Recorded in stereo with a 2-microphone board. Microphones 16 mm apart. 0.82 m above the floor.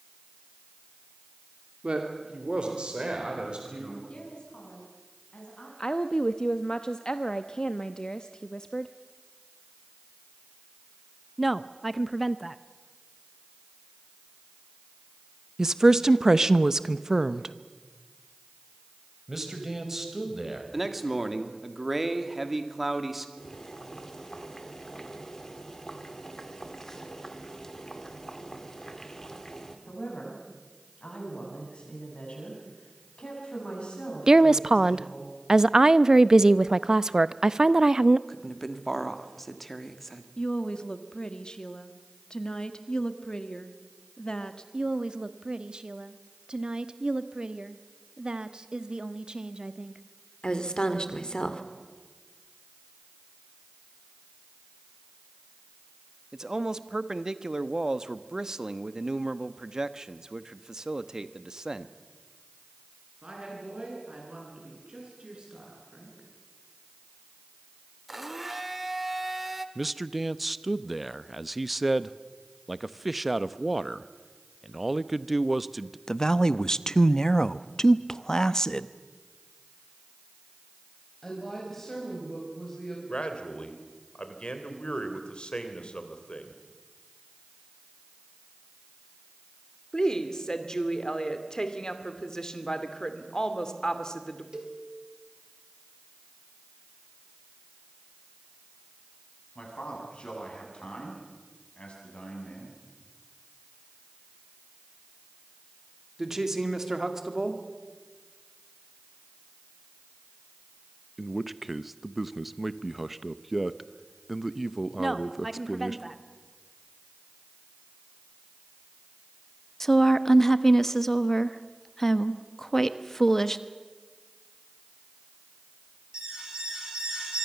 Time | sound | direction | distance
1.8 | a man speaking | 65° right (ahead or behind) | 2.5 m
4.1 | a woman speaking | 60° left (ahead or behind) | 6 m
5.8 | a woman speaking | 50° left (ahead or behind) | 0.8 m
11.4 | a woman speaking | 5° left (ahead or behind) | 0.6 m
15.6 | a woman speaking | 30° right (ahead or behind) | 0.8 m
19.3 | a man speaking | 25° right (ahead or behind) | 4 m
20.7 | a man speaking | 15° right (ahead or behind) | 2 m
23.4 | boiling | 30° left (ahead or behind) | 2.5 m
29.9 | a woman speaking | 65° left (ahead or behind) | 7.5 m
34.3 | a woman speaking | 35° right (ahead or behind) | 0.6 m
38.3 | a woman speaking | 5° left (ahead or behind) | 1.8 m
40.4 | a woman speaking | 55° left (ahead or behind) | 1.7 m
44.7 | a woman speaking | 50° right (ahead or behind) | 1.1 m
50.4 | a woman speaking | 55° left (ahead or behind) | 2.5 m
56.3 | a man speaking | 40° right (ahead or behind) | 1.0 m
63.2 | a woman speaking | 55° right (ahead or behind) | 9 m
68.1 | a blender | 15° right (ahead or behind) | 1.3 m
69.8 | a man speaking | 10° right (ahead or behind) | 0.7 m
76.1 | a man speaking | 30° left (ahead or behind) | 0.8 m
81.2 | a woman speaking | 20° left (ahead or behind) | 4.5 m
83.1 | a man speaking | 65° left (ahead or behind) | 3 m
89.9 | a woman speaking | 35° left (ahead or behind) | 2.5 m
94.5 | a cowbell | 50° right (ahead or behind) | 3.5 m
99.5 | a man speaking | 80° left | 8 m
106.2 | a woman speaking | 30° right (ahead or behind) | 2.5 m
111.2 | a man speaking | 10° right (ahead or behind) | 0.8 m
115.0 | a woman speaking | 10° right (ahead or behind) | 1.6 m
119.8 | a woman speaking | 25° left (ahead or behind) | 1.0 m
126.1 | an alarm | 45° right (ahead or behind) | 9.5 m